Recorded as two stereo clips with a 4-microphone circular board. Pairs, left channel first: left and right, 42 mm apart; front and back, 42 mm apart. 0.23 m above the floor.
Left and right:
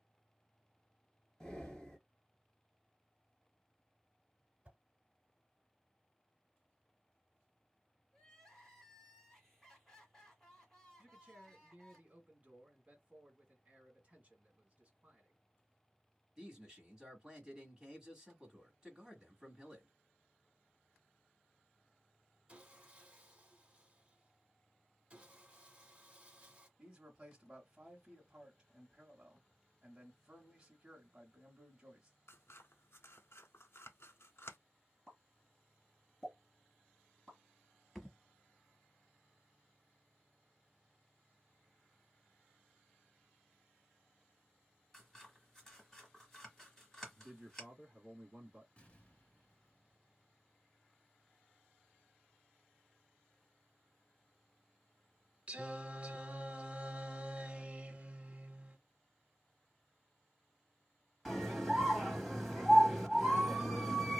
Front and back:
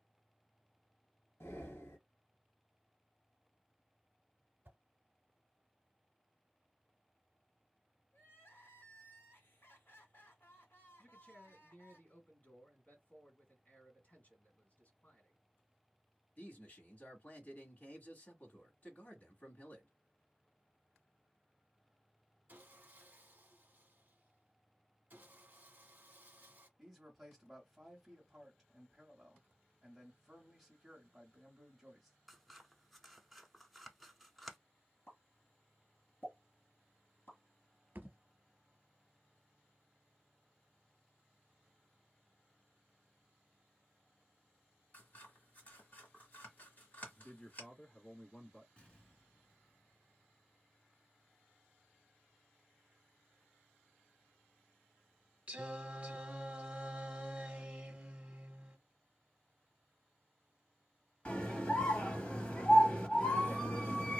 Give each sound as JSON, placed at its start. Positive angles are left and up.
{"t": 1.4, "sound": "breathing", "azimuth_deg": 10, "distance_m": 1.5}
{"t": 4.7, "sound": "a whoosh", "azimuth_deg": -145, "distance_m": 0.7}
{"t": 8.1, "sound": "crying", "azimuth_deg": 5, "distance_m": 1.5}
{"t": 11.0, "sound": "a man speaking", "azimuth_deg": -45, "distance_m": 1.8}
{"t": 16.4, "sound": "a man speaking", "azimuth_deg": -25, "distance_m": 1.3}
{"t": 22.5, "sound": "sawing", "azimuth_deg": -145, "distance_m": 0.7}
{"t": 26.8, "sound": "a man speaking", "azimuth_deg": -95, "distance_m": 0.9}
{"t": 32.3, "sound": "scissors", "azimuth_deg": 90, "distance_m": 0.6}
{"t": 35.1, "sound": "a pop", "azimuth_deg": 15, "distance_m": 2.0}
{"t": 38.0, "sound": "a thud", "azimuth_deg": 175, "distance_m": 0.8}
{"t": 44.9, "sound": "scissors", "azimuth_deg": 10, "distance_m": 1.5}
{"t": 47.1, "sound": "a man speaking", "azimuth_deg": -55, "distance_m": 1.4}
{"t": 48.8, "sound": "an explosion", "azimuth_deg": 40, "distance_m": 1.8}
{"t": 55.5, "sound": "singing", "azimuth_deg": -135, "distance_m": 1.1}
{"t": 61.2, "sound": "a scream", "azimuth_deg": -10, "distance_m": 1.0}